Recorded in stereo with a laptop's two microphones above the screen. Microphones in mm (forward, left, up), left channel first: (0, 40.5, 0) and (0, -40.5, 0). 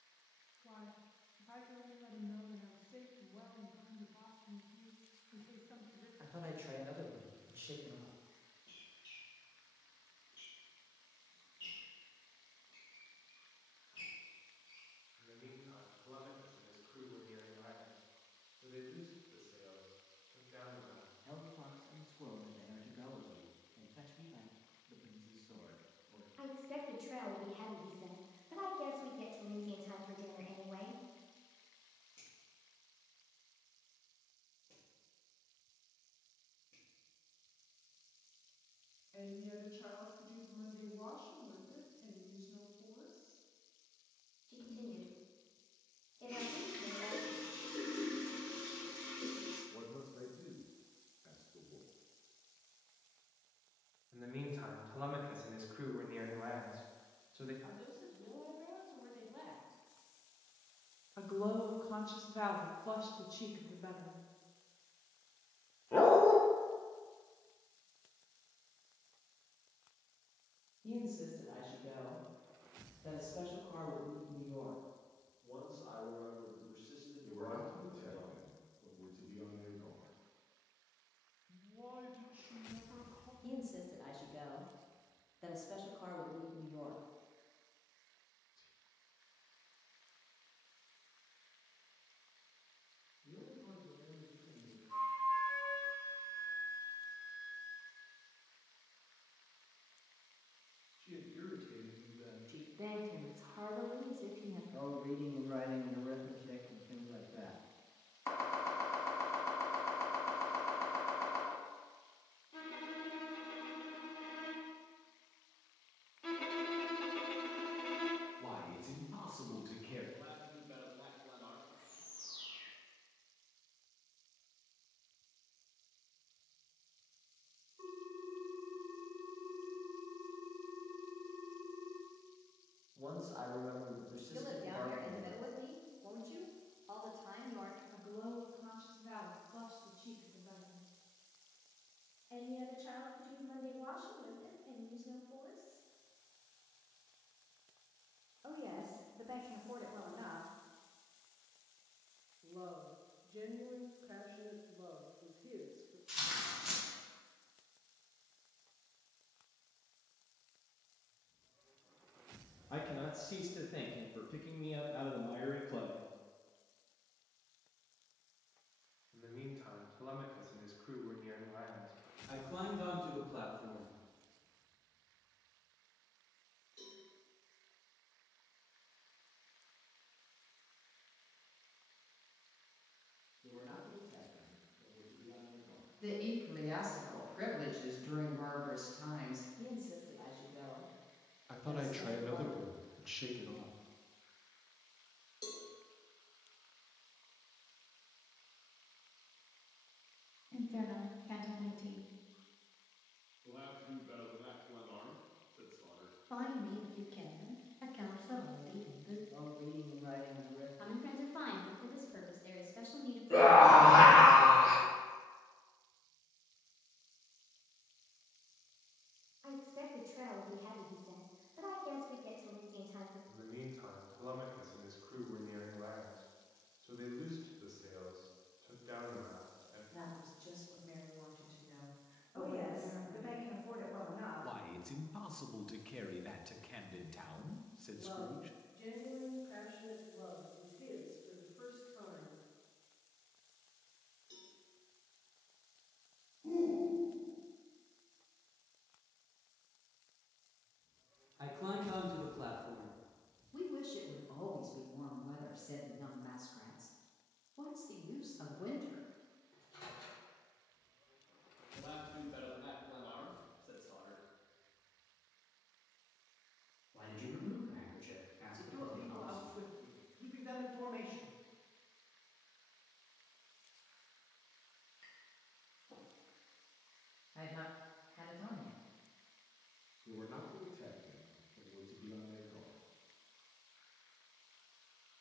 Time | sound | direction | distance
0.6 | a woman speaking | 25° left (ahead or behind) | 0.6 m
6.2 | a man speaking | 30° right (ahead or behind) | 0.8 m
8.7 | a squeak | 75° left (ahead or behind) | 1.6 m
15.2 | a man speaking | 5° right (ahead or behind) | 1.3 m
21.2 | a man speaking | 5° left (ahead or behind) | 1.0 m
26.4 | a woman speaking | 5° right (ahead or behind) | 0.7 m
32.2 | a finger snap | 30° left (ahead or behind) | 1.4 m
39.1 | a woman speaking | 45° left (ahead or behind) | 1.7 m
44.5 | a woman speaking | 60° left (ahead or behind) | 1.8 m
46.3 | a running tap | 20° left (ahead or behind) | 1.0 m
49.7 | a man speaking | 45° left (ahead or behind) | 0.5 m
54.1 | a man speaking | 15° right (ahead or behind) | 0.7 m
57.6 | a woman speaking | 15° right (ahead or behind) | 1.1 m
61.2 | a woman speaking | 45° left (ahead or behind) | 0.7 m
65.9 | a dog barking | 30° left (ahead or behind) | 0.5 m
70.8 | a woman speaking | 30° left (ahead or behind) | 1.0 m
75.4 | a man speaking | 45° left (ahead or behind) | 1.6 m
77.2 | a man speaking | 75° left (ahead or behind) | 1.8 m
81.5 | a man speaking | 20° right (ahead or behind) | 0.6 m
83.4 | a woman speaking | centre (ahead or behind) | 0.9 m
88.6 | whispering | 55° left (ahead or behind) | 0.8 m
93.2 | a man speaking | 65° left (ahead or behind) | 1.6 m
94.9 | a flute | 35° left (ahead or behind) | 1.4 m
101.0 | a man speaking | 15° left (ahead or behind) | 1.9 m
102.5 | a woman speaking | 40° right (ahead or behind) | 0.6 m
104.7 | a man speaking | centre (ahead or behind) | 0.7 m
108.3 | chopping | 35° left (ahead or behind) | 0.9 m
112.5 | a violin | 60° left (ahead or behind) | 0.8 m
116.2 | a violin | 5° left (ahead or behind) | 0.6 m
118.4 | a man speaking | 25° left (ahead or behind) | 1.7 m
120.1 | a man speaking | 35° right (ahead or behind) | 0.8 m
121.7 | a bird | 70° left (ahead or behind) | 0.9 m
127.8 | a ringtone | 85° right | 0.6 m
133.0 | a man speaking | 40° right (ahead or behind) | 0.9 m
134.3 | a woman speaking | 35° right (ahead or behind) | 0.7 m
137.9 | a woman speaking | 45° left (ahead or behind) | 0.8 m
142.3 | a woman speaking | 40° left (ahead or behind) | 1.3 m
148.4 | a woman speaking | 55° right (ahead or behind) | 0.8 m
152.4 | a woman speaking | 50° right (ahead or behind) | 0.6 m
156.1 | tearing paper | 5° right (ahead or behind) | 0.8 m
162.7 | a man speaking | 45° left (ahead or behind) | 0.6 m
169.1 | a man speaking | centre (ahead or behind) | 0.6 m
172.3 | a man speaking | 20° left (ahead or behind) | 1.9 m
176.8 | a cowbell | 40° left (ahead or behind) | 1.5 m
183.4 | a man speaking | 20° right (ahead or behind) | 1.3 m
186.0 | a woman speaking | 5° right (ahead or behind) | 0.9 m
189.6 | a woman speaking | 20° left (ahead or behind) | 1.1 m
191.5 | a man speaking | 5° right (ahead or behind) | 0.6 m
195.4 | a cowbell | 50° left (ahead or behind) | 0.5 m
200.5 | a woman speaking | 30° left (ahead or behind) | 0.9 m
203.4 | a man speaking | 10° left (ahead or behind) | 1.7 m
206.3 | a woman speaking | 15° left (ahead or behind) | 0.6 m
209.3 | a man speaking | 5° right (ahead or behind) | 0.7 m
210.8 | a woman speaking | 25° left (ahead or behind) | 0.9 m
213.3 | a scream | 45° left (ahead or behind) | 1.4 m
219.4 | a woman speaking | 40° right (ahead or behind) | 0.8 m
223.3 | a man speaking | 50° right (ahead or behind) | 0.9 m
229.9 | a woman speaking | 15° left (ahead or behind) | 1.3 m
232.3 | a woman speaking | 45° left (ahead or behind) | 1.5 m
234.4 | a man speaking | 5° left (ahead or behind) | 0.5 m
237.9 | a woman speaking | 55° left (ahead or behind) | 1.6 m
244.3 | a cowbell | 60° right (ahead or behind) | 1.0 m
246.4 | a shout | 30° left (ahead or behind) | 1.0 m
251.4 | a man speaking | 50° right (ahead or behind) | 0.5 m
253.5 | a woman speaking | 50° left (ahead or behind) | 0.8 m
259.5 | a microwave | 60° left (ahead or behind) | 1.5 m
261.8 | a man speaking | 65° left (ahead or behind) | 1.2 m
266.9 | a man speaking | 75° left (ahead or behind) | 1.5 m
268.6 | a man speaking | 25° right (ahead or behind) | 0.9 m
275.0 | tapping | 40° left (ahead or behind) | 1.0 m
277.4 | a man speaking | 45° left (ahead or behind) | 0.7 m
280.1 | a man speaking | 40° left (ahead or behind) | 0.9 m